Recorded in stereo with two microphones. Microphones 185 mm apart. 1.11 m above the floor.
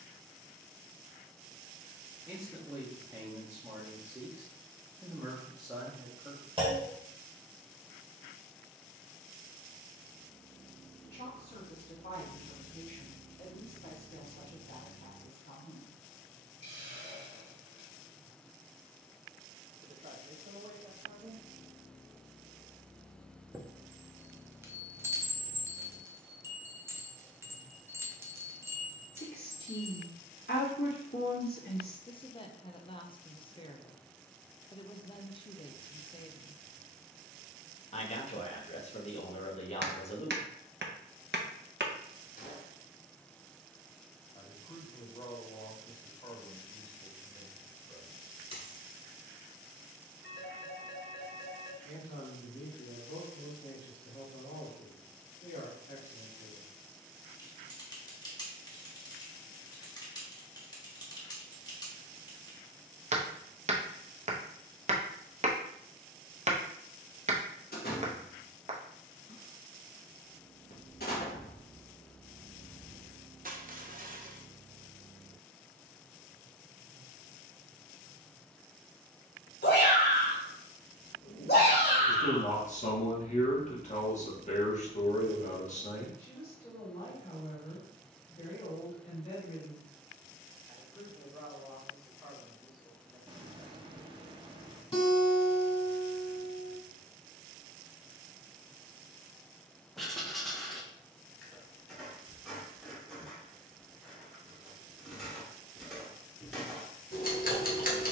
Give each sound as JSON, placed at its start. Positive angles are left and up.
{"t": 2.3, "sound": "a man speaking", "side_deg": -10, "distance_m": 0.9}
{"t": 6.6, "sound": "a clunk", "side_deg": -30, "distance_m": 1.4}
{"t": 11.0, "sound": "a woman speaking", "side_deg": 60, "distance_m": 1.9}
{"t": 16.6, "sound": "a hiss", "side_deg": 70, "distance_m": 1.7}
{"t": 19.8, "sound": "a man speaking", "side_deg": -35, "distance_m": 0.8}
{"t": 23.5, "sound": "a chime", "side_deg": -15, "distance_m": 0.6}
{"t": 29.1, "sound": "a woman speaking", "side_deg": 55, "distance_m": 1.5}
{"t": 32.1, "sound": "a woman speaking", "side_deg": 25, "distance_m": 0.6}
{"t": 37.9, "sound": "a man speaking", "side_deg": 35, "distance_m": 1.1}
{"t": 39.8, "sound": "hammering", "side_deg": -65, "distance_m": 0.6}
{"t": 42.4, "sound": "a gunshot", "side_deg": 45, "distance_m": 1.2}
{"t": 44.4, "sound": "a man speaking", "side_deg": 40, "distance_m": 2.0}
{"t": 48.5, "sound": "a dropped coin", "side_deg": -30, "distance_m": 1.5}
{"t": 50.2, "sound": "a phone ringing", "side_deg": 60, "distance_m": 1.0}
{"t": 51.8, "sound": "a man speaking", "side_deg": 50, "distance_m": 1.8}
{"t": 57.4, "sound": "typing on a keyboard", "side_deg": 20, "distance_m": 0.9}
{"t": 63.1, "sound": "hammering", "side_deg": -35, "distance_m": 0.8}
{"t": 67.7, "sound": "a door slam", "side_deg": 50, "distance_m": 1.3}
{"t": 73.5, "sound": "crushing", "side_deg": -45, "distance_m": 0.5}
{"t": 79.6, "sound": "a shout", "side_deg": 60, "distance_m": 1.7}
{"t": 82.1, "sound": "a man speaking", "side_deg": 40, "distance_m": 1.5}
{"t": 86.2, "sound": "a woman speaking", "side_deg": 35, "distance_m": 2.0}
{"t": 90.7, "sound": "a man speaking", "side_deg": 0, "distance_m": 1.6}
{"t": 93.3, "sound": "a hiss", "side_deg": -25, "distance_m": 0.7}
{"t": 94.9, "sound": "a guitar", "side_deg": 35, "distance_m": 2.5}
{"t": 100.0, "sound": "writing", "side_deg": 0, "distance_m": 0.8}
{"t": 101.4, "sound": "a squeak", "side_deg": 0, "distance_m": 1.5}
{"t": 107.1, "sound": "ticking", "side_deg": 50, "distance_m": 1.1}